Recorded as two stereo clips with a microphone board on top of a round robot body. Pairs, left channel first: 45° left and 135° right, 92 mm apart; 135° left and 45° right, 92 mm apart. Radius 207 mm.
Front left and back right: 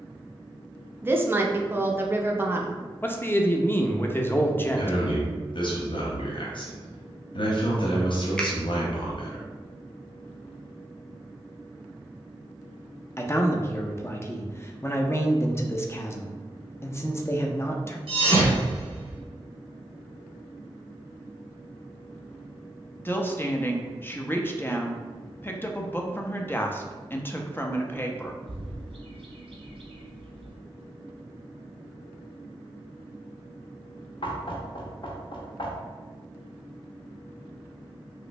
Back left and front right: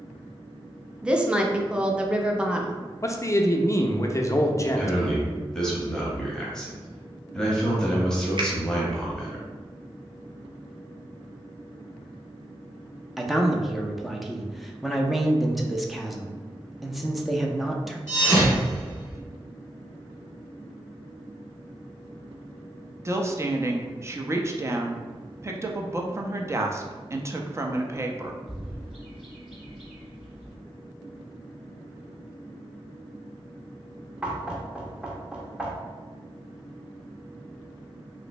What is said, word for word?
This might be called the river bottom. What's the idiot mean with his old gent? This was not a weird accent, and I felt that I must throw some light on the matter. I found them here, replied he, when I reined into this chasm, and since they have not turned... Still standing, she reached down, picked up a book from her desk, and took from it a paper.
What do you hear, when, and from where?
1.0 s a woman speaking: 110° right, 0.7 m
3.0 s a man speaking: 100° left, 0.6 m
4.8 s a man speaking: 50° left, 0.9 m
8.4 s a finger snap: 35° right, 0.9 m
13.2 s a man speaking: 40° left, 0.7 m
18.1 s a thud: 115° right, 1.2 m
23.1 s a woman speaking: 5° right, 0.6 m
28.5 s a bird: 130° right, 0.9 m
34.2 s knocking: 35° left, 0.7 m